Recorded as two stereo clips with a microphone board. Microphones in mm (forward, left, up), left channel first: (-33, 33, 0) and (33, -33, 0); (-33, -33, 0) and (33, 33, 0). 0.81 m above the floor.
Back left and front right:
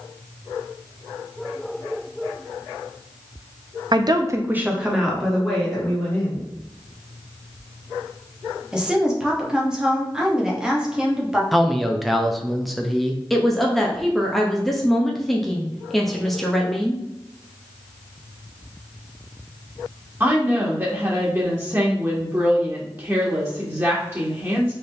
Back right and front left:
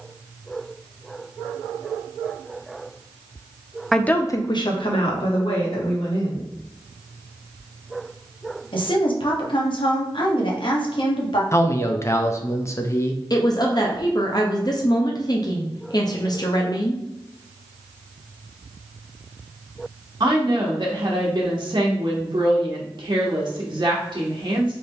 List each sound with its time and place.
3.9 s a woman speaking: 45° right, 0.6 m; by 6.5 s 145° right, 2.5 m
8.7 s a woman speaking: 125° right, 1.2 m
11.5 s a man speaking: 135° right, 0.6 m
13.3 s a woman speaking: 140° right, 0.7 m
20.2 s a woman speaking: 15° left, 1.2 m